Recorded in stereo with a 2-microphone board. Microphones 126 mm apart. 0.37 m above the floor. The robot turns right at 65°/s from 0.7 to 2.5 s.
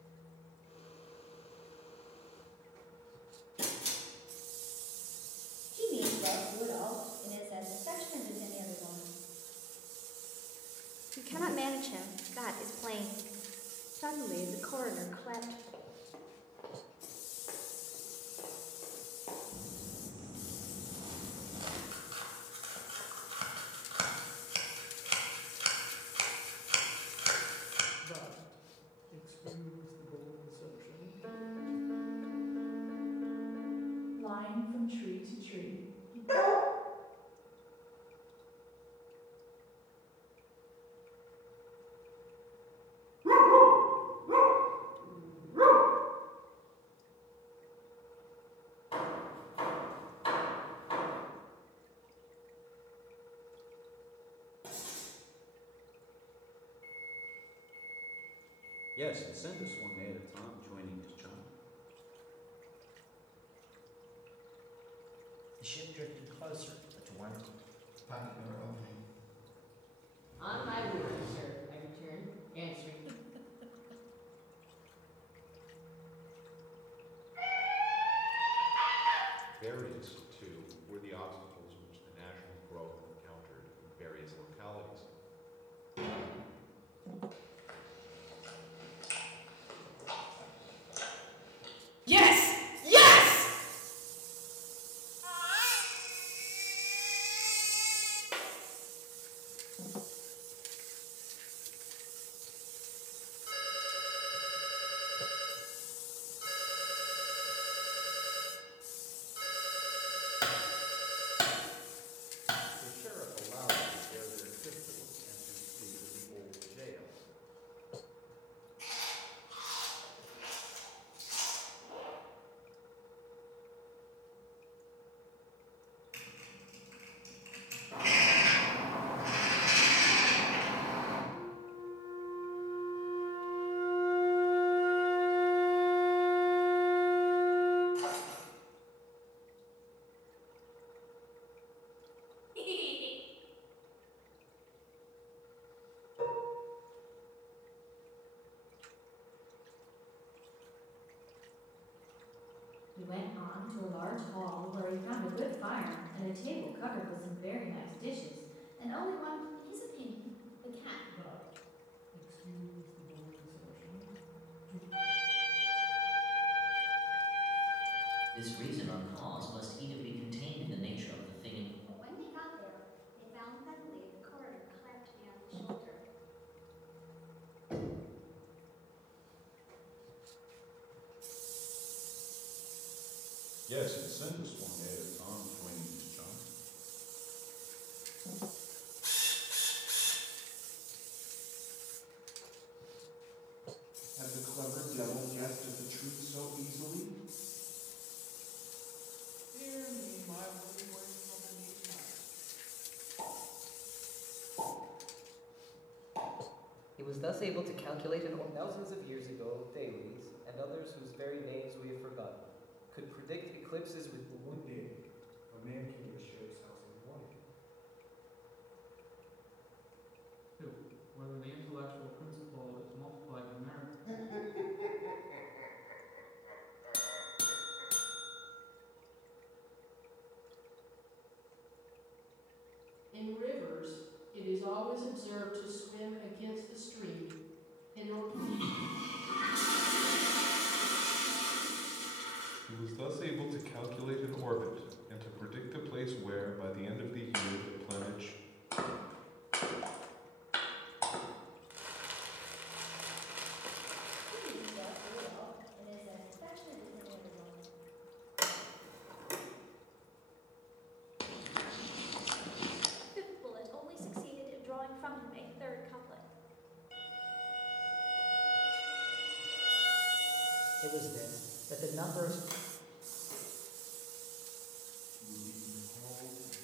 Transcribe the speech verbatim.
She means well through it all, and is as affectionate as any other woman. You cannot manage him, that is plain. Suddenly the coroner clapped. Yes, and send us one day at a time, joining his chum. The ship drifted closer, but to one. Finding her opening. On my word, sir, I returned, answering. Various, too, were the obstacles which the national growth encountered in various localities. Yes! Yes! The sheriff allowed them to bear their pistols and to flee to the old jail. He went on to a large hall where he found a good fire and a table covered with some very nice dishes, and only one, in his opinion, the cat broke. Excuse the bold assertion. This reason or cause must either be contained in the nature of the thing. But when they got there, they found suddenly the coroner clapped me on the shoulder. Yes, and send us one day at a time, joining his chum. Had the clever devil guessed at the truth so easily? Dear me, my holy boys from the knees high. He was thus able to calculate in thousands of years ago, Thales, and others whose very names we have forgotten, could predict eclipses with one day. A man came to the sheriff's house and wanted. Who? Whether the intellectual principle is multiplied in merit. In rivers, it is always observed to swim against the stream in order to He was thus able to calculate an orbit and to predict the place where, by the end of the year, the plenage Fifth bullet only succeeded in drawing from him a third couplet. It was this, that the numbers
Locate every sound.
3.6 s a camera shutter: 60° left (ahead or behind), 4.5 m
5.7 s a woman speaking: 50° right (ahead or behind), 1.8 m
11.2 s a woman speaking: 5° left (ahead or behind), 0.8 m
14.0 s a woman speaking: 20° left (ahead or behind), 0.8 m
15.7 s running footsteps: 15° left (ahead or behind), 3.5 m; by 19.4 s 65° left (ahead or behind), 3 m
19.5 s crumpling: 40° right (ahead or behind), 1.2 m
21.9 s scissors: 50° right (ahead or behind), 1.2 m
28.0 s a woman speaking: 25° left (ahead or behind), 0.8 m
31.2 s a piano: 15° right (ahead or behind), 1.5 m
34.2 s a woman speaking: 40° left (ahead or behind), 2.0 m
36.3 s a dog barking: 55° left (ahead or behind), 2.5 m
43.2 s a dog barking: 40° right (ahead or behind), 2 m
48.9 s hammering: 50° left (ahead or behind), 3 m
54.6 s writing: 15° right (ahead or behind), 3 m
56.8 s a microwave: 50° right (ahead or behind), 4.5 m
59.0 s a man speaking: 15° left (ahead or behind), 0.8 m
65.6 s a man speaking: 5° right (ahead or behind), 1.7 m
67.5 s a sliding door: 15° left (ahead or behind), 1.7 m
70.4 s a woman speaking: 5° left (ahead or behind), 3 m
73.0 s a giggle: 60° right (ahead or behind), 0.6 m
77.3 s a scream: 20° right (ahead or behind), 4 m
79.6 s a man speaking: centre (ahead or behind), 1.2 m
86.0 s dishes clattering: 75° right (ahead or behind), 2 m
87.3 s chewing: 25° left (ahead or behind), 1.7 m
92.1 s a shout: 35° right (ahead or behind), 1.1 m
95.2 s a baby crying: 25° right (ahead or behind), 0.9 m
98.3 s a clap: 10° right (ahead or behind), 1.2 m
103.5 s a ringtone: 45° right (ahead or behind), 3.5 m
110.4 s a clunk: 30° left (ahead or behind), 1.7 m
112.8 s a man speaking: centre (ahead or behind), 1.2 m
118.8 s chewing: 60° left (ahead or behind), 4 m
121.8 s a zipper: 65° right (ahead or behind), 3.5 m
126.1 s typing on a keyboard: 20° right (ahead or behind), 3 m
127.9 s a bird: 25° right (ahead or behind), 4.5 m
131.3 s a flute: 30° right (ahead or behind), 2.0 m
137.9 s a drawer: 70° left (ahead or behind), 1.9 m
142.6 s a giggle: 15° right (ahead or behind), 2 m
146.2 s dishes clattering: 50° left (ahead or behind), 4 m
153.0 s a woman speaking: 35° left (ahead or behind), 2 m
159.6 s a woman speaking: 45° left (ahead or behind), 2 m
161.1 s a woman speaking: 5° left (ahead or behind), 4 m
164.9 s a trumpet: 50° left (ahead or behind), 2 m
168.3 s a man speaking: centre (ahead or behind), 3.5 m
171.9 s a woman speaking: 20° right (ahead or behind), 3.5 m
173.7 s a woman speaking: 5° left (ahead or behind), 3.5 m
177.7 s knocking: 10° right (ahead or behind), 2.5 m
183.7 s a man speaking: 40° right (ahead or behind), 1.6 m
189.0 s a drill: 25° left (ahead or behind), 1.2 m
194.2 s a man speaking: 35° right (ahead or behind), 2.5 m
199.5 s a woman speaking: 15° right (ahead or behind), 3 m
203.2 s a pop: 60° right (ahead or behind), 4.5 m
207.0 s a man speaking: 5° left (ahead or behind), 1.2 m
208.5 s a man speaking: 30° right (ahead or behind), 1.2 m
214.3 s a man speaking: 60° right (ahead or behind), 3.5 m
220.6 s a man speaking: 10° right (ahead or behind), 3.5 m
224.1 s laughter: 50° left (ahead or behind), 1.8 m
226.9 s a buzzer: 50° left (ahead or behind), 0.8 m
233.1 s a woman speaking: 65° right (ahead or behind), 3 m
238.3 s a toilet flushing: 60° left (ahead or behind), 4 m
242.7 s a man speaking: 5° right (ahead or behind), 1.8 m
247.3 s chopping: 20° left (ahead or behind), 1.4 m
251.7 s crumpling: 15° right (ahead or behind), 0.6 m
254.3 s a woman speaking: 45° right (ahead or behind), 1.3 m
258.4 s a sliding door: 20° right (ahead or behind), 0.9 m
261.2 s chewing: 50° left (ahead or behind), 0.5 m
263.0 s a woman speaking: 5° left (ahead or behind), 1.4 m
266.9 s a violin: 85° left, 1.5 m
270.8 s a man speaking: 30° right (ahead or behind), 1.1 m
272.5 s a sliding door: 35° left (ahead or behind), 1.7 m
275.2 s a man speaking: 65° right (ahead or behind), 3 m